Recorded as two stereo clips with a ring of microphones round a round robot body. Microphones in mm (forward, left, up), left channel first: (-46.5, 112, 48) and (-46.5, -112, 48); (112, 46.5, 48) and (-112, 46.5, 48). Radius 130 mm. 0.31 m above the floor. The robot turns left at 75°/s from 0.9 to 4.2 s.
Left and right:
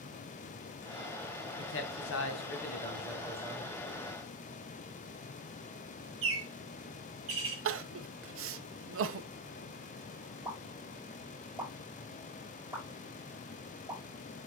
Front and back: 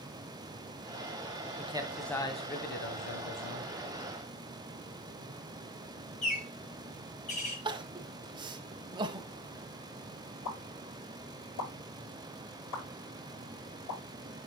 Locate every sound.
1.6 s a man speaking: 120° left, 2 m; by 3.7 s 35° right, 2 m
6.2 s a bird: 60° right, 2.5 m
7.7 s crying: 110° right, 0.7 m
10.4 s a pop: 10° right, 6 m